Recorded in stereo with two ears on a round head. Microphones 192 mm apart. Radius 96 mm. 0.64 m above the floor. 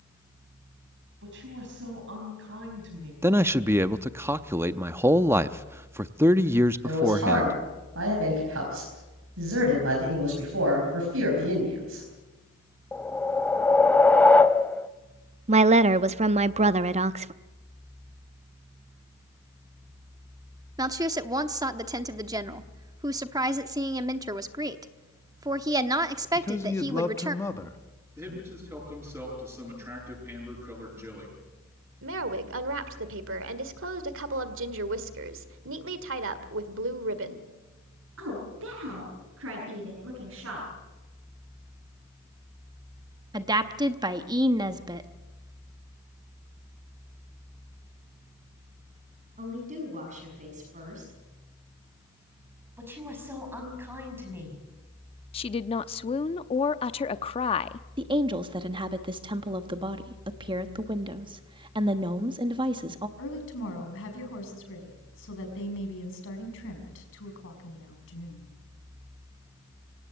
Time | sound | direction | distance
1.2 | a woman speaking | 60° right (ahead or behind) | 4 m
3.2 | a man speaking | 10° right (ahead or behind) | 0.5 m
6.8 | a man speaking | 65° right (ahead or behind) | 5 m
12.9 | a whoosh | 10° left (ahead or behind) | 0.7 m
15.5 | a woman speaking | 30° right (ahead or behind) | 0.5 m
20.8 | a woman speaking | 15° right (ahead or behind) | 0.9 m
26.4 | a man speaking | 15° left (ahead or behind) | 1.0 m
28.2 | a man speaking | 10° right (ahead or behind) | 9 m
32.0 | a woman speaking | 65° right (ahead or behind) | 1.8 m
38.2 | a woman speaking | 70° right (ahead or behind) | 6.5 m
43.3 | a woman speaking | 20° right (ahead or behind) | 0.9 m
49.4 | a woman speaking | 35° right (ahead or behind) | 5.5 m
52.8 | a woman speaking | 10° right (ahead or behind) | 5.5 m
55.3 | a woman speaking | 25° left (ahead or behind) | 0.7 m
58.0 | a woman speaking | 25° right (ahead or behind) | 1.1 m
63.2 | a woman speaking | 65° left (ahead or behind) | 6 m